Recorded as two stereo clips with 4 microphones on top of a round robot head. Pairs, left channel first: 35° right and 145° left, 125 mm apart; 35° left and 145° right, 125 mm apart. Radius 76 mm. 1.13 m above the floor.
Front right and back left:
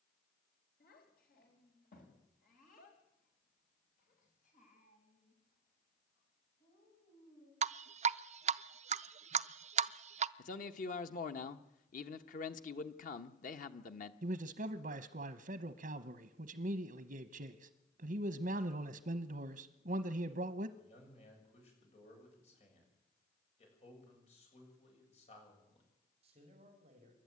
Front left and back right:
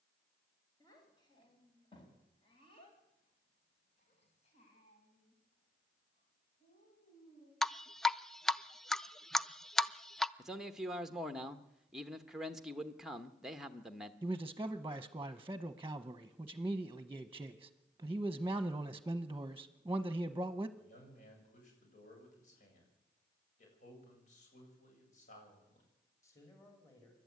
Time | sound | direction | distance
0.8 | a child speaking | 25° right | 4.5 m
7.6 | dripping | 125° left | 0.6 m
10.4 | a man speaking | 55° right | 1.1 m
14.2 | a man speaking | 145° left | 0.9 m
20.8 | a man speaking | 5° left | 7.5 m
26.2 | a man speaking | 105° left | 4 m